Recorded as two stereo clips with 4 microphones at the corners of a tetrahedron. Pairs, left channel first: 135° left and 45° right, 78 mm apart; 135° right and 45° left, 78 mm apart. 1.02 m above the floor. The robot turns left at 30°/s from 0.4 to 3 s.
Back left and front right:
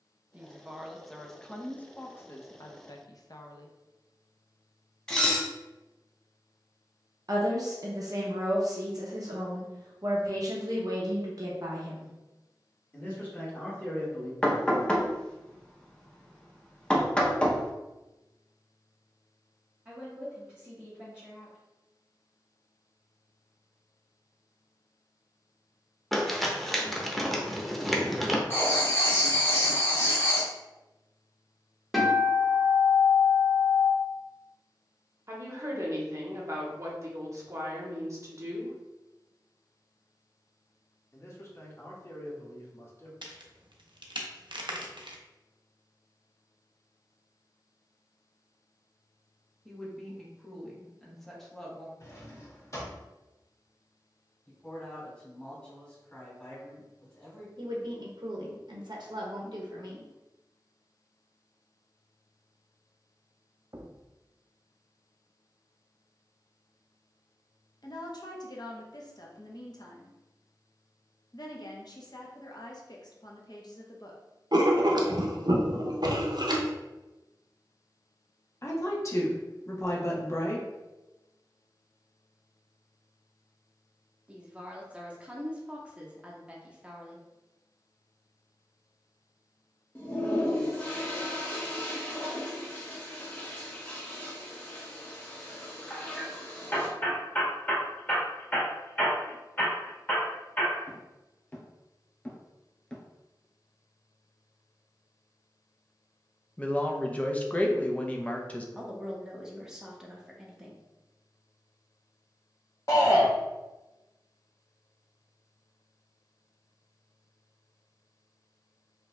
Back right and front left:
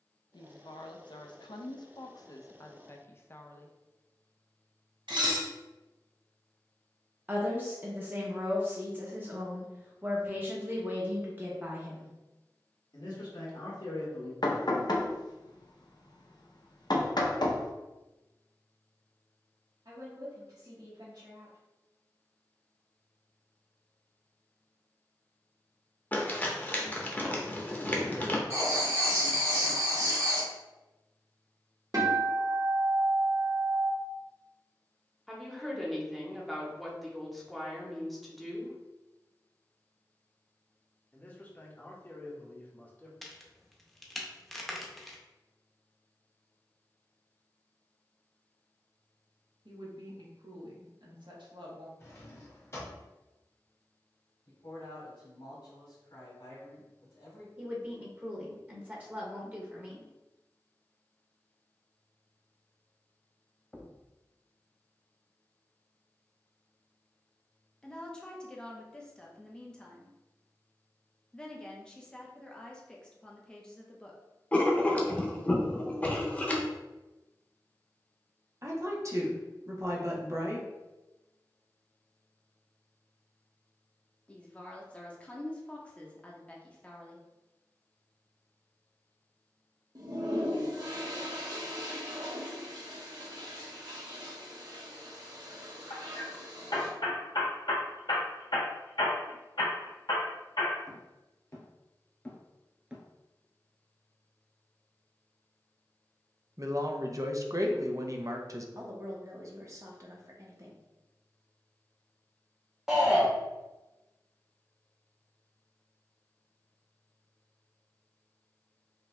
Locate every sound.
0.3 s a woman speaking: 115° right, 0.6 m; by 3.8 s 165° left, 0.6 m
5.1 s dishes clattering: 55° left, 0.8 m
7.3 s a woman speaking: 15° right, 0.7 m
12.9 s a man speaking: 160° right, 1.3 m
14.4 s knocking: 150° right, 0.6 m
19.9 s a woman speaking: 20° left, 1.4 m
26.1 s crumpling: 140° right, 0.7 m
28.5 s writing: 80° left, 0.9 m
31.9 s a guitar: 45° left, 1.1 m
35.3 s a woman speaking: 45° right, 0.9 m
41.1 s a man speaking: 170° left, 1.0 m
43.2 s a crack: 45° right, 0.6 m
49.6 s a woman speaking: 50° left, 1.1 m
52.0 s a drawer: 175° left, 1.4 m
54.5 s a man speaking: 150° right, 2.0 m
57.6 s a woman speaking: 25° right, 0.9 m
63.7 s a thud: 70° right, 0.5 m
67.8 s a woman speaking: 145° left, 0.8 m
74.5 s writing: 65° right, 0.6 m
78.6 s a woman speaking: 90° left, 1.0 m
84.3 s a woman speaking: 90° right, 0.7 m
90.0 s a toilet flushing: 70° left, 1.0 m
95.9 s hammering: 160° right, 1.5 m
100.9 s footsteps: 155° right, 1.7 m; by 103.1 s 65° left, 1.0 m
106.6 s a man speaking: 70° left, 0.5 m
108.8 s a woman speaking: 35° left, 0.8 m
112.9 s a shout: 125° left, 0.8 m